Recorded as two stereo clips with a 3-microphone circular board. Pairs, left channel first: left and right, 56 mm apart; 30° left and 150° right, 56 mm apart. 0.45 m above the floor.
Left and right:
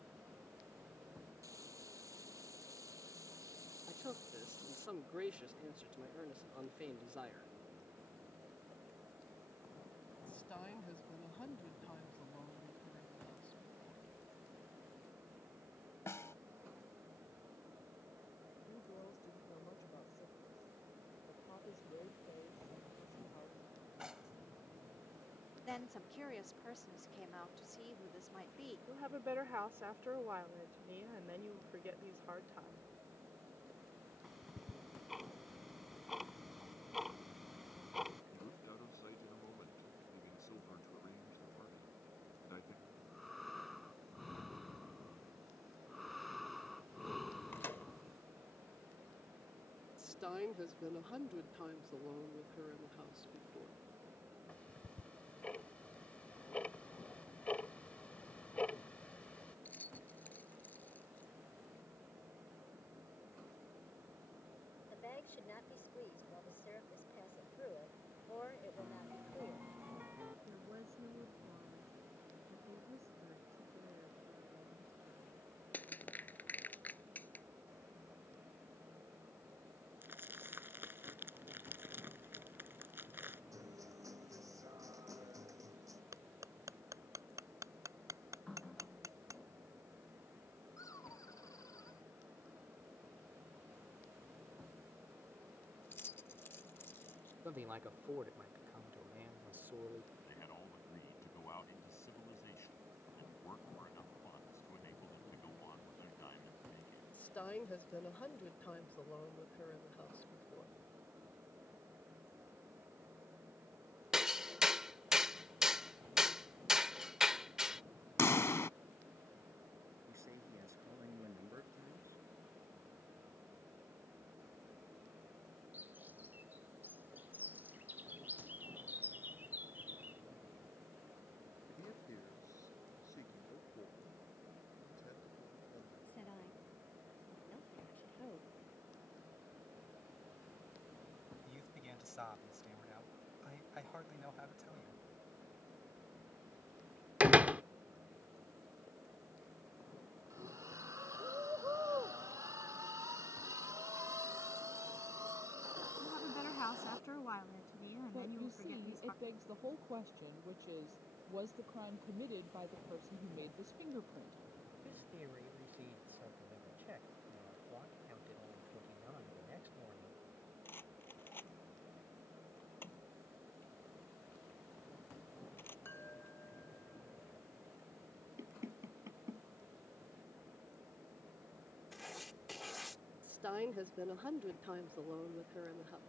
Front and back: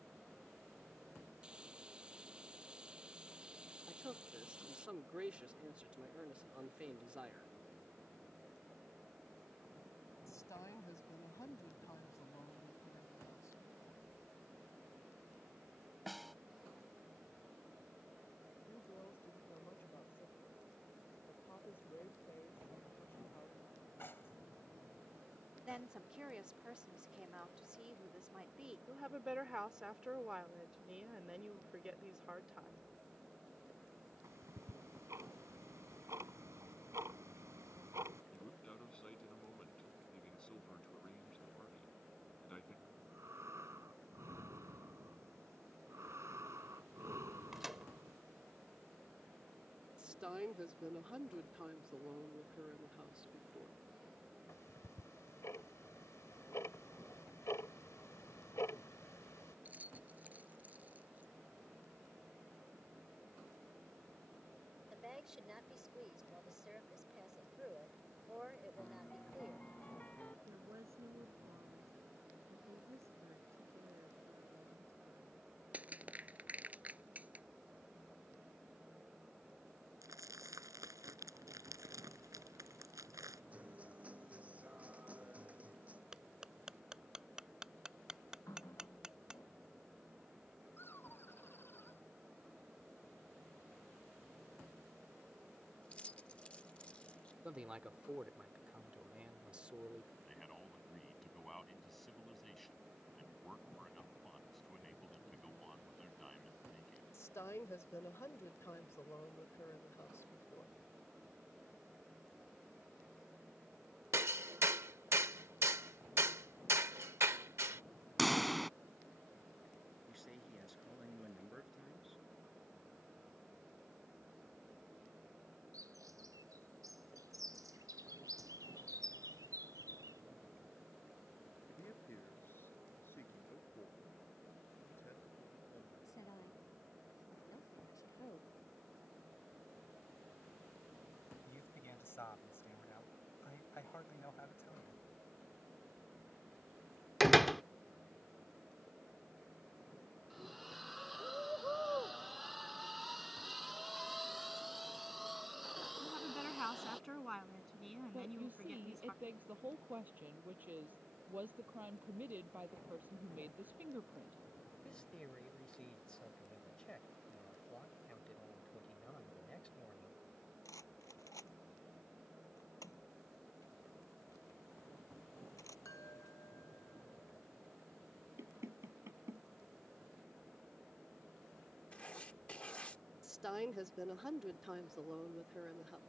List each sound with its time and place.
1.4 s frying: 80° right
3.9 s a man speaking: 120° right
10.3 s a woman speaking: 25° left
16.1 s a snare drum: 120° left
18.7 s a woman speaking: 80° left
24.0 s cutlery clinking: 15° right
25.6 s a woman speaking: 175° right
28.9 s a woman speaking: 80° right
34.2 s ticking: 175° right
38.3 s a man speaking: 100° left
42.9 s breathing: straight behind
47.5 s a microwave: 125° left
50.0 s a woman speaking: 135° right
54.5 s ticking: 30° left
59.6 s keys jangling: 150° left
64.9 s a woman speaking: 130° left
68.8 s a piano: 35° right
70.5 s a woman speaking: 120° right
75.7 s crushing: 145° left
80.0 s crumpling: 140° right
83.5 s a guitar: 85° right
86.1 s cutlery clinking: 75° right
88.5 s a running tap: 10° left
90.8 s laughter: 75° left
95.8 s keys jangling: 85° left
97.4 s a man speaking: 95° right
100.3 s a man speaking: 115° left
107.1 s a woman speaking: 35° left
114.1 s hammering: 170° right
118.2 s a pop: 120° left
120.1 s a man speaking: 65° right
125.7 s a bird: 145° right
131.7 s a man speaking: 75° left
136.0 s a woman speaking: 30° left
141.4 s a man speaking: 5° right
147.2 s a door slam: 60° right
150.3 s a splash: 60° right
156.0 s a woman speaking: 115° left
158.1 s a woman speaking: 95° right
164.8 s a man speaking: 40° right
170.7 s a rattle: 40° left
175.8 s a chime: 45° left
178.4 s knocking: 115° right
181.9 s writing: 5° right
183.2 s a woman speaking: 75° right